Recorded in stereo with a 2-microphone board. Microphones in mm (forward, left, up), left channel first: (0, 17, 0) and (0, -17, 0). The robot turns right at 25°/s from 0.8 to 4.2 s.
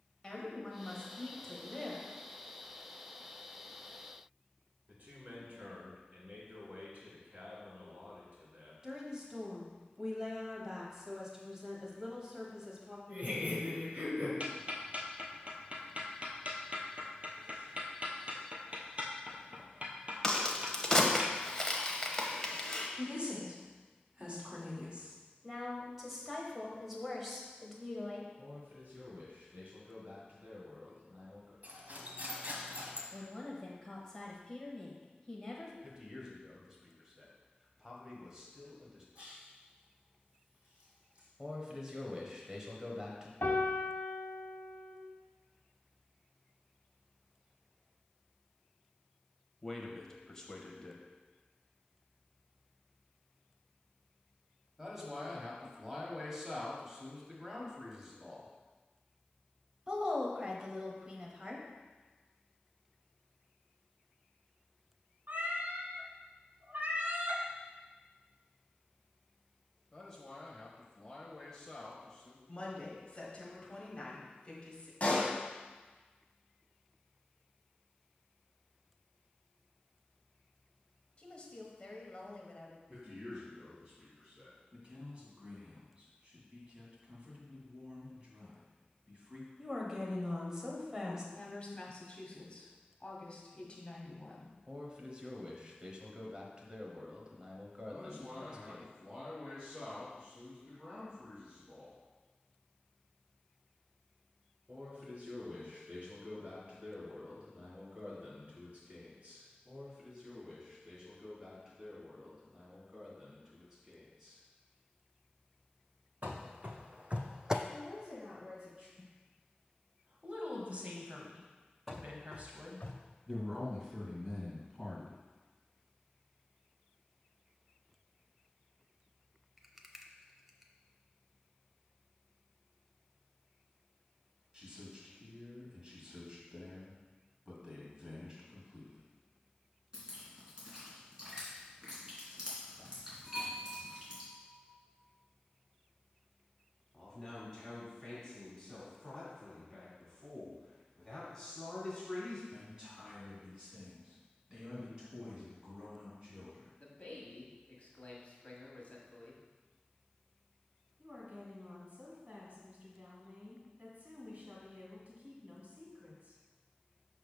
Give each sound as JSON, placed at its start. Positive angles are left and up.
{"t": 0.2, "sound": "a woman speaking", "side_deg": 20, "distance_m": 1.3}
{"t": 4.9, "sound": "a man speaking", "side_deg": -55, "distance_m": 1.9}
{"t": 8.8, "sound": "a woman speaking", "side_deg": -20, "distance_m": 1.4}
{"t": 13.1, "sound": "laughter", "side_deg": -50, "distance_m": 3.0}
{"t": 14.4, "sound": "ticking", "side_deg": -40, "distance_m": 1.0}
{"t": 20.2, "sound": "a crack", "side_deg": 20, "distance_m": 0.8}
{"t": 23.0, "sound": "a woman speaking", "side_deg": -35, "distance_m": 2.0}
{"t": 25.4, "sound": "a woman speaking", "side_deg": -10, "distance_m": 1.0}
{"t": 28.4, "sound": "a man speaking", "side_deg": -55, "distance_m": 2.5}
{"t": 31.6, "sound": "cutlery clinking", "side_deg": -55, "distance_m": 1.1}
{"t": 33.1, "sound": "a woman speaking", "side_deg": 15, "distance_m": 1.1}
{"t": 35.8, "sound": "a man speaking", "side_deg": -20, "distance_m": 1.6}
{"t": 39.1, "sound": "a splash", "side_deg": -35, "distance_m": 3.0}
{"t": 41.4, "sound": "a man speaking", "side_deg": -20, "distance_m": 1.1}
{"t": 43.4, "sound": "a piano", "side_deg": 65, "distance_m": 1.5}
{"t": 49.6, "sound": "a man speaking", "side_deg": 15, "distance_m": 1.0}
{"t": 54.8, "sound": "a man speaking", "side_deg": -10, "distance_m": 1.6}
{"t": 59.9, "sound": "a woman speaking", "side_deg": -30, "distance_m": 1.0}
{"t": 65.3, "sound": "a cat meowing", "side_deg": -70, "distance_m": 0.9}
{"t": 69.9, "sound": "a man speaking", "side_deg": 15, "distance_m": 1.0}
{"t": 72.5, "sound": "a woman speaking", "side_deg": 25, "distance_m": 1.6}
{"t": 75.0, "sound": "a pop", "side_deg": 35, "distance_m": 1.7}
{"t": 81.2, "sound": "a woman speaking", "side_deg": 30, "distance_m": 1.0}
{"t": 82.9, "sound": "a man speaking", "side_deg": -15, "distance_m": 2.5}
{"t": 84.7, "sound": "a man speaking", "side_deg": -35, "distance_m": 2.5}
{"t": 89.6, "sound": "a woman speaking", "side_deg": -20, "distance_m": 1.0}
{"t": 91.3, "sound": "a woman speaking", "side_deg": 30, "distance_m": 1.4}
{"t": 94.7, "sound": "a man speaking", "side_deg": -30, "distance_m": 1.1}
{"t": 97.9, "sound": "a man speaking", "side_deg": -15, "distance_m": 2.0}
{"t": 104.7, "sound": "a man speaking", "side_deg": -40, "distance_m": 3.0}
{"t": 109.7, "sound": "a man speaking", "side_deg": -15, "distance_m": 2.5}
{"t": 116.2, "sound": "running footsteps", "side_deg": -60, "distance_m": 1.2}
{"t": 117.7, "sound": "a woman speaking", "side_deg": -20, "distance_m": 2.5}
{"t": 119.0, "sound": "a woman speaking", "side_deg": -45, "distance_m": 1.5}
{"t": 121.9, "sound": "running footsteps", "side_deg": 0, "distance_m": 1.0}
{"t": 123.3, "sound": "a man speaking", "side_deg": -5, "distance_m": 2.0}
{"t": 129.6, "sound": "a rattle", "side_deg": -10, "distance_m": 0.6}
{"t": 134.5, "sound": "a man speaking", "side_deg": -25, "distance_m": 2.5}
{"t": 139.9, "sound": "dripping", "side_deg": -20, "distance_m": 2.5}
{"t": 143.2, "sound": "a bell", "side_deg": -15, "distance_m": 2.5}
{"t": 146.9, "sound": "a man speaking", "side_deg": 0, "distance_m": 2.5}
{"t": 152.5, "sound": "a man speaking", "side_deg": -30, "distance_m": 3.0}
{"t": 156.8, "sound": "a man speaking", "side_deg": 35, "distance_m": 1.4}
{"t": 161.0, "sound": "a woman speaking", "side_deg": -50, "distance_m": 2.0}